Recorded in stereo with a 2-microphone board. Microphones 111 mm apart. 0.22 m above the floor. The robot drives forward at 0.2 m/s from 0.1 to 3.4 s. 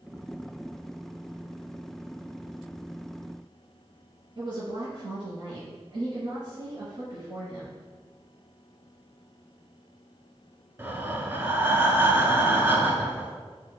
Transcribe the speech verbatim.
It was a black foggy night, and he could not see a foot before him.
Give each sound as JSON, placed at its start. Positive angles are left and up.
{"t": 4.3, "sound": "a woman speaking", "side_deg": -50, "distance_m": 1.7}
{"t": 10.8, "sound": "breathing", "side_deg": -20, "distance_m": 0.5}